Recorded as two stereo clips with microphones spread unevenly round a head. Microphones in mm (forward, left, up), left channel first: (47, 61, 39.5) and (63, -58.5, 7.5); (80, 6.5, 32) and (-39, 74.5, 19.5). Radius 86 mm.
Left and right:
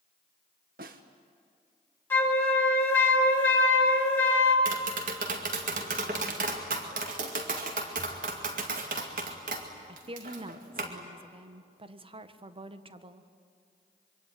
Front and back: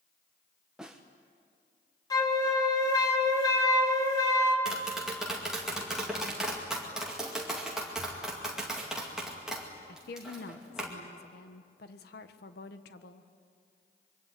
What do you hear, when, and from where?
0.8 s a snare drum: 120° right, 1.2 m
2.1 s a flute: 30° left, 3.5 m
4.7 s tapping: 120° right, 2 m
9.9 s a woman speaking: 35° right, 1.5 m